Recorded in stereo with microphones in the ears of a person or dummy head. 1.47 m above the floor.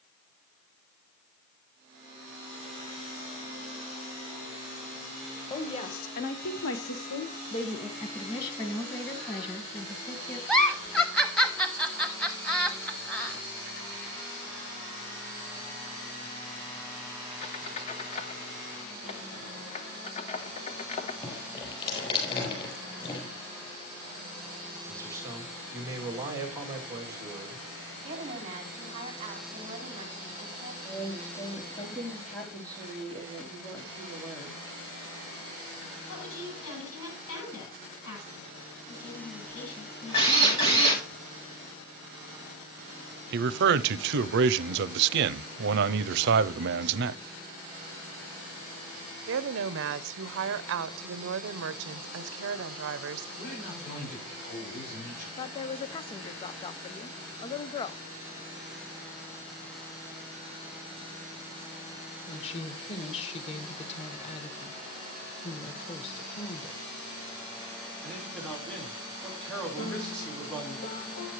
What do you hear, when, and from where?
5.5 s a woman speaking: 30° left (ahead or behind), 1.9 m
8.0 s a woman speaking: 20° left (ahead or behind), 1.8 m
10.5 s a giggle: 5° left (ahead or behind), 1.1 m
17.4 s a squeak: 35° left (ahead or behind), 1.1 m
21.2 s dripping: 30° left (ahead or behind), 4.5 m
24.9 s a man speaking: 20° right (ahead or behind), 2.5 m
28.0 s a woman speaking: 35° right (ahead or behind), 4.5 m
30.8 s a woman speaking: 10° left (ahead or behind), 4 m
36.1 s a woman speaking: 85° left, 9.5 m
40.1 s a drill: 30° left (ahead or behind), 3 m
43.3 s a man speaking: 60° right (ahead or behind), 0.6 m
49.3 s a woman speaking: 70° right (ahead or behind), 0.7 m
53.4 s a man speaking: 60° left (ahead or behind), 5.5 m
55.4 s a woman speaking: 30° left (ahead or behind), 0.7 m
62.3 s a woman speaking: 40° left (ahead or behind), 1.7 m
68.0 s a man speaking: 5° left (ahead or behind), 4 m
69.8 s a piano: 40° left (ahead or behind), 2.5 m